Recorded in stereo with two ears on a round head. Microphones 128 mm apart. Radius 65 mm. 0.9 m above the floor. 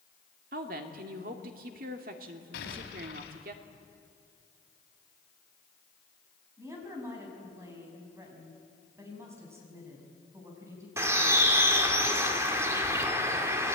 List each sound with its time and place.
0.5 s a woman speaking: 65° right (ahead or behind), 2.5 m
2.5 s an explosion: 85° left, 4 m
6.6 s a woman speaking: 20° right (ahead or behind), 5.5 m
11.0 s a bird: 20° right (ahead or behind), 2 m